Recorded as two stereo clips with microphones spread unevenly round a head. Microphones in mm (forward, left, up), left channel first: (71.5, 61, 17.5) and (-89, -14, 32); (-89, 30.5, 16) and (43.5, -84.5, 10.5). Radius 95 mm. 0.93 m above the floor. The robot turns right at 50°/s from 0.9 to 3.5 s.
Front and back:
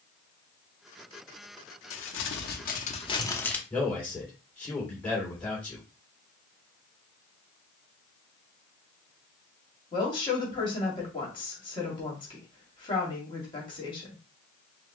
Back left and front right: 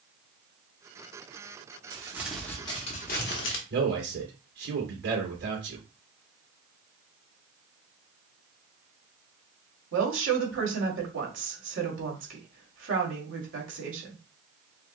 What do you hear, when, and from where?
1.9 s crumpling: 30° left, 0.9 m; by 3.6 s 110° left, 0.9 m
3.7 s a man speaking: 60° right, 2.5 m
9.9 s a woman speaking: 40° right, 1.8 m